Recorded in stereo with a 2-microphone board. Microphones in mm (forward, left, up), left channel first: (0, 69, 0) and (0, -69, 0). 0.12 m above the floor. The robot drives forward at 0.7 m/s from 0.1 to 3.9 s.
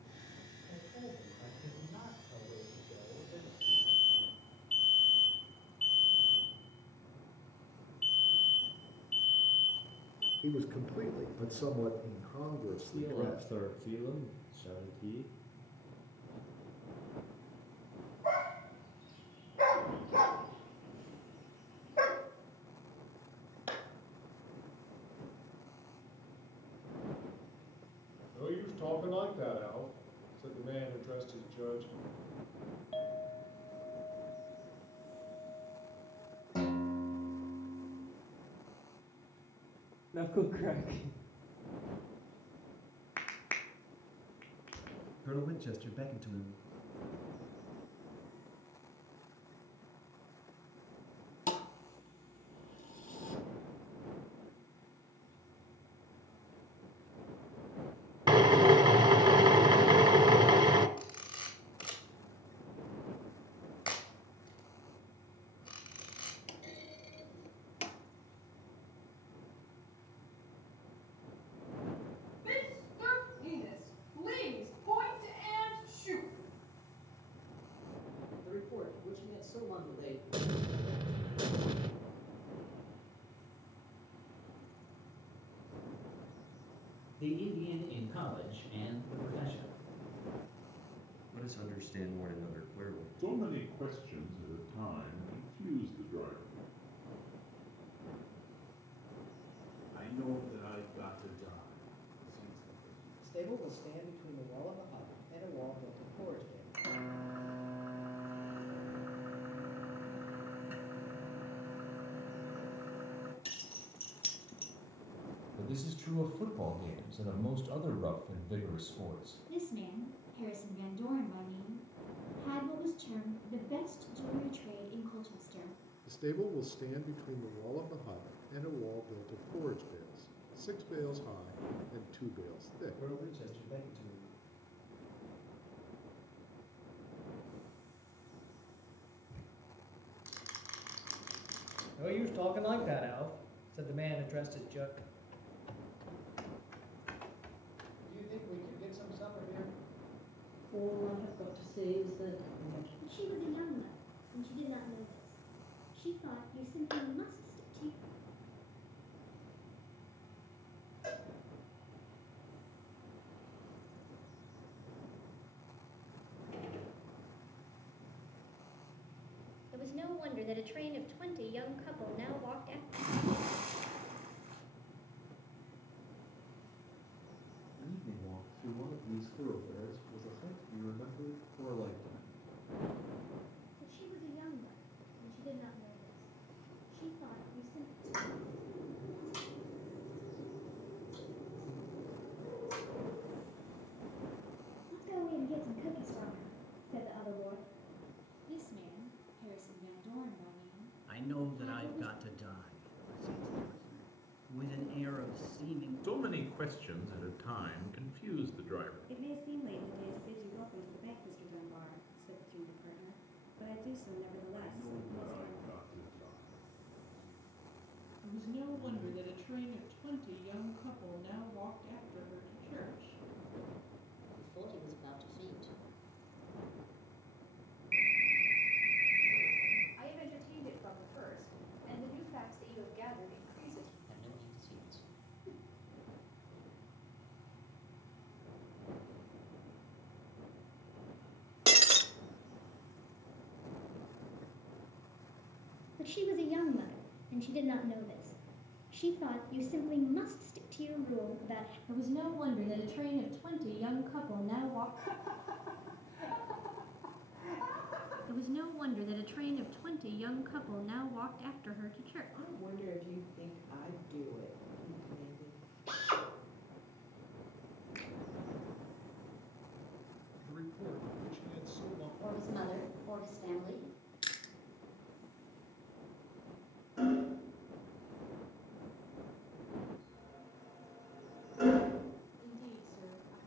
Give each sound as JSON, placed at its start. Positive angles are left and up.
{"t": 0.7, "sound": "a man speaking", "side_deg": 60, "distance_m": 6.0}
{"t": 3.6, "sound": "a fire alarm", "side_deg": 10, "distance_m": 2.5}
{"t": 10.4, "sound": "a man speaking", "side_deg": 10, "distance_m": 1.7}
{"t": 12.8, "sound": "a man speaking", "side_deg": 25, "distance_m": 3.0}
{"t": 18.2, "sound": "a dog barking", "side_deg": 80, "distance_m": 2.5}
{"t": 23.7, "sound": "a clap", "side_deg": -15, "distance_m": 3.5}
{"t": 28.3, "sound": "a man speaking", "side_deg": 45, "distance_m": 4.5}
{"t": 32.9, "sound": "a clink", "side_deg": 45, "distance_m": 1.0}
{"t": 36.5, "sound": "a guitar", "side_deg": 30, "distance_m": 3.5}
{"t": 40.1, "sound": "a crack", "side_deg": 10, "distance_m": 2.0}
{"t": 45.2, "sound": "a man speaking", "side_deg": 10, "distance_m": 1.4}
{"t": 51.5, "sound": "a thud", "side_deg": 70, "distance_m": 1.0}
{"t": 58.3, "sound": "a drill", "side_deg": -30, "distance_m": 0.6}
{"t": 61.0, "sound": "a camera shutter", "side_deg": 35, "distance_m": 1.7}
{"t": 66.5, "sound": "a clunk", "side_deg": 50, "distance_m": 0.8}
{"t": 72.5, "sound": "a shout", "side_deg": 35, "distance_m": 3.5}
{"t": 78.4, "sound": "a man speaking", "side_deg": 60, "distance_m": 5.0}
{"t": 80.3, "sound": "an explosion", "side_deg": -35, "distance_m": 0.5}
{"t": 87.2, "sound": "a man speaking", "side_deg": 50, "distance_m": 3.0}
{"t": 91.3, "sound": "a man speaking", "side_deg": 20, "distance_m": 1.9}
{"t": 93.2, "sound": "a man speaking", "side_deg": -30, "distance_m": 3.5}
{"t": 99.9, "sound": "a man speaking", "side_deg": 60, "distance_m": 5.5}
{"t": 103.2, "sound": "a man speaking", "side_deg": 50, "distance_m": 3.5}
{"t": 106.7, "sound": "a microwave", "side_deg": -15, "distance_m": 1.0}
{"t": 113.5, "sound": "keys jangling", "side_deg": 45, "distance_m": 1.1}
{"t": 115.6, "sound": "a man speaking", "side_deg": -30, "distance_m": 4.0}
{"t": 119.5, "sound": "a woman speaking", "side_deg": 30, "distance_m": 4.0}
{"t": 126.1, "sound": "a man speaking", "side_deg": 30, "distance_m": 1.2}
{"t": 133.0, "sound": "a man speaking", "side_deg": 50, "distance_m": 5.5}
{"t": 139.3, "sound": "ticking", "side_deg": -20, "distance_m": 1.2}
{"t": 142.0, "sound": "a man speaking", "side_deg": -15, "distance_m": 1.9}
{"t": 145.0, "sound": "running footsteps", "side_deg": 80, "distance_m": 0.8}
{"t": 148.1, "sound": "a man speaking", "side_deg": 35, "distance_m": 5.0}
{"t": 150.7, "sound": "a woman speaking", "side_deg": 25, "distance_m": 1.9}
{"t": 153.0, "sound": "a woman speaking", "side_deg": 40, "distance_m": 1.9}
{"t": 156.9, "sound": "a clap", "side_deg": -10, "distance_m": 3.0}
{"t": 161.0, "sound": "a cowbell", "side_deg": 75, "distance_m": 6.0}
{"t": 166.5, "sound": "a gunshot", "side_deg": 50, "distance_m": 2.0}
{"t": 169.7, "sound": "a woman speaking", "side_deg": -10, "distance_m": 1.9}
{"t": 172.9, "sound": "a splash", "side_deg": -45, "distance_m": 1.2}
{"t": 177.8, "sound": "a man speaking", "side_deg": 30, "distance_m": 6.0}
{"t": 183.8, "sound": "a woman speaking", "side_deg": 60, "distance_m": 4.5}
{"t": 188.0, "sound": "a pop", "side_deg": 60, "distance_m": 6.0}
{"t": 194.9, "sound": "a woman speaking", "side_deg": 50, "distance_m": 1.8}
{"t": 198.5, "sound": "a woman speaking", "side_deg": -30, "distance_m": 3.5}
{"t": 201.1, "sound": "a man speaking", "side_deg": 5, "distance_m": 1.2}
{"t": 206.0, "sound": "a man speaking", "side_deg": 15, "distance_m": 1.5}
{"t": 209.1, "sound": "a woman speaking", "side_deg": -30, "distance_m": 3.0}
{"t": 214.5, "sound": "a man speaking", "side_deg": 30, "distance_m": 3.5}
{"t": 218.2, "sound": "a woman speaking", "side_deg": -25, "distance_m": 3.5}
{"t": 224.4, "sound": "a woman speaking", "side_deg": 45, "distance_m": 2.0}
{"t": 227.9, "sound": "an alarm", "side_deg": 15, "distance_m": 2.0}
{"t": 230.0, "sound": "a woman speaking", "side_deg": 60, "distance_m": 6.5}
{"t": 234.1, "sound": "a man speaking", "side_deg": 45, "distance_m": 3.5}
{"t": 235.4, "sound": "a whoosh", "side_deg": 60, "distance_m": 6.5}
{"t": 241.7, "sound": "breaking glass", "side_deg": -45, "distance_m": 0.5}
{"t": 246.0, "sound": "a woman speaking", "side_deg": 60, "distance_m": 2.0}
{"t": 251.9, "sound": "a woman speaking", "side_deg": -25, "distance_m": 3.5}
{"t": 255.0, "sound": "laughter", "side_deg": 25, "distance_m": 5.5}
{"t": 258.3, "sound": "a woman speaking", "side_deg": -10, "distance_m": 1.2}
{"t": 262.3, "sound": "a woman speaking", "side_deg": 60, "distance_m": 4.5}
{"t": 265.9, "sound": "a drill", "side_deg": 60, "distance_m": 6.5}
{"t": 267.9, "sound": "a finger snap", "side_deg": 20, "distance_m": 5.5}
{"t": 270.4, "sound": "a man speaking", "side_deg": -10, "distance_m": 2.0}
{"t": 272.2, "sound": "a woman speaking", "side_deg": 50, "distance_m": 5.5}
{"t": 274.2, "sound": "chewing", "side_deg": 35, "distance_m": 0.9}
{"t": 277.0, "sound": "hammering", "side_deg": 0, "distance_m": 3.5}
{"t": 282.4, "sound": "a woman speaking", "side_deg": 55, "distance_m": 5.0}